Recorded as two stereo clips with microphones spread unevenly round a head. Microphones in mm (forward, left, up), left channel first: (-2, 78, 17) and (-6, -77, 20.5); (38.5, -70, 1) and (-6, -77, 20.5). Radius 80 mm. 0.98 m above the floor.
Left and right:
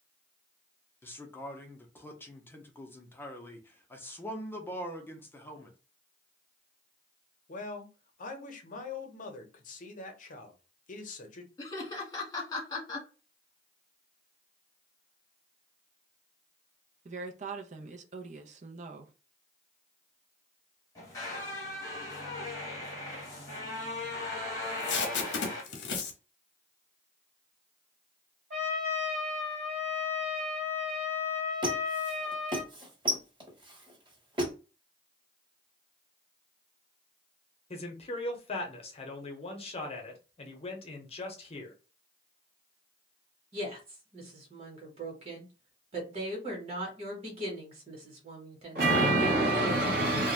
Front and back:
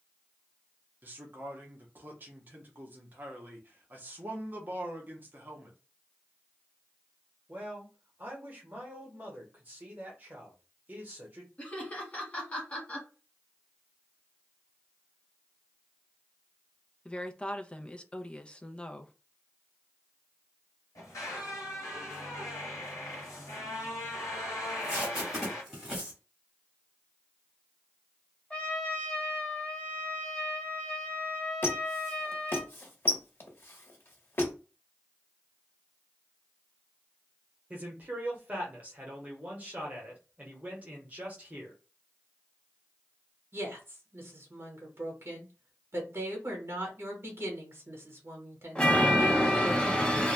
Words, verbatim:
Disregarding the clutching tentacles entirely, I swung the bar against the helmet. Well, I wish my old mother could see that child. It is such a... The very thought of them is odious and low. His imperial fatness had only one shot at it, and he went in just here. Yes, Missus Munger broke in, but they were not your beginnings, Missus Wilmington.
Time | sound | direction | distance
1.0 | a man speaking | 135° left | 0.6 m
7.5 | a man speaking | 110° left | 0.7 m
11.6 | laughter | 30° left | 1.2 m
17.1 | a woman speaking | 50° right | 0.5 m
20.9 | a squeak | 20° left | 1.1 m
24.6 | tape being pulled | 100° left | 0.7 m
28.5 | a trumpet | 50° right | 1.5 m
31.6 | a squeak | 35° right | 1.3 m
37.7 | a man speaking | 110° left | 0.8 m
43.5 | a woman speaking | 140° right | 1.0 m
48.8 | a chime | 55° right | 1.5 m